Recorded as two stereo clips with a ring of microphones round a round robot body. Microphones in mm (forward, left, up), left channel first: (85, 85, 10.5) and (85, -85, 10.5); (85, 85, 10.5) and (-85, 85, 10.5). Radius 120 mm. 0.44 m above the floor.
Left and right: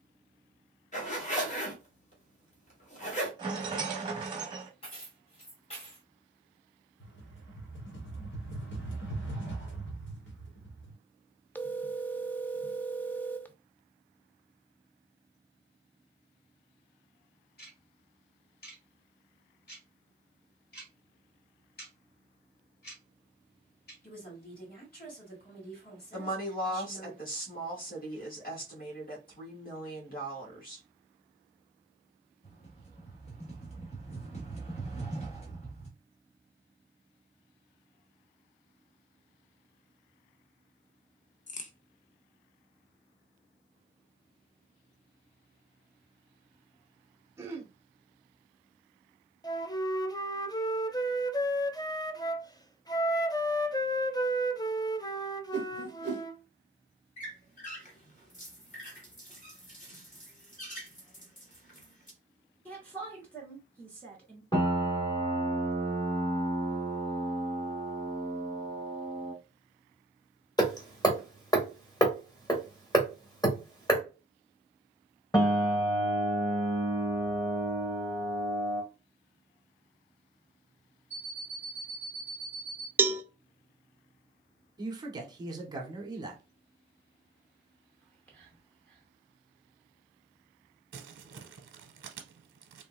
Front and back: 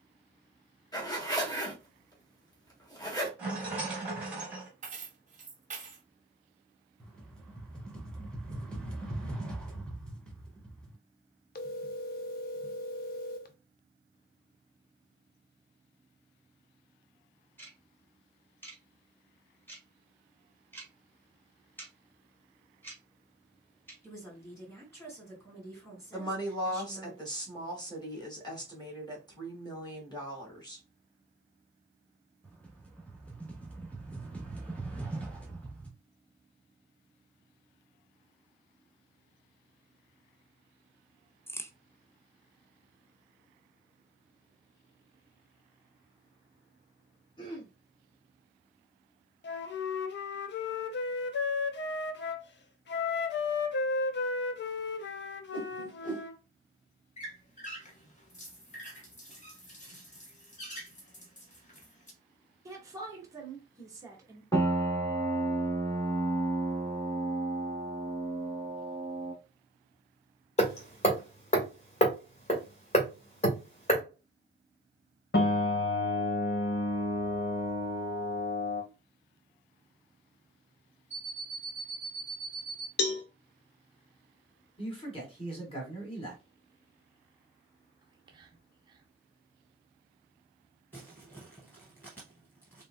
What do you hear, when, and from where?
0.9 s a zipper: 60° left, 1.5 m
3.4 s a rattle: 110° right, 1.0 m
4.8 s keys jangling: 145° left, 1.0 m
7.0 s a rattle: 85° left, 1.3 m
11.6 s a phone ringing: 10° left, 0.5 m
17.6 s ticking: 75° left, 1.6 m
24.0 s a woman speaking: 75° left, 3 m
26.1 s a woman speaking: 65° left, 2 m
32.4 s a rattle: 80° left, 1.1 m
41.5 s a crack: 70° left, 0.5 m
47.4 s throat clearing: 30° right, 0.9 m
49.4 s a flute: 20° left, 0.5 m
55.5 s a whoosh: 80° right, 0.6 m
57.2 s a squeak: 45° left, 1.3 m
62.6 s a woman speaking: 155° left, 1.1 m
64.5 s a piano: 55° left, 1.5 m
70.6 s hammering: 30° left, 1.4 m
75.3 s a piano: 25° left, 1.2 m
81.1 s an alarm clock: 45° left, 1.3 m
83.0 s a cowbell: 10° right, 0.6 m
84.8 s a man speaking: 40° right, 1.2 m
88.0 s whispering: 160° left, 0.7 m
90.9 s crumpling: 80° right, 0.8 m